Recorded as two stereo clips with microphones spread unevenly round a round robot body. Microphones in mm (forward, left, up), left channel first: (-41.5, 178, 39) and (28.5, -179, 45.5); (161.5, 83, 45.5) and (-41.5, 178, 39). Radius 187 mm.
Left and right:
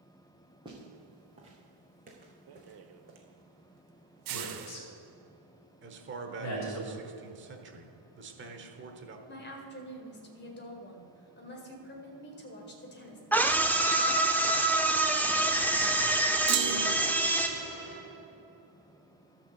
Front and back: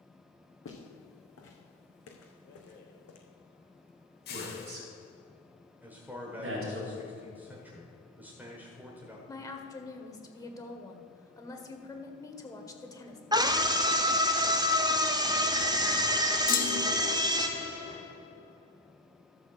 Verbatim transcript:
As far back as the sixteenth century, the Spanish forts it up. My afternoon is to be a dull one, unless you permit me to watch the tennis.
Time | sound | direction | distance
0.7 | footsteps | straight ahead | 3 m
2.5 | a rattle | 70° right | 1.0 m
4.3 | a man speaking | 145° left | 3 m
5.8 | a man speaking | 125° right | 1.2 m
9.3 | a woman speaking | 45° left | 1.8 m
13.3 | a scream | 175° left | 0.8 m
16.5 | a clunk | 40° right | 1.0 m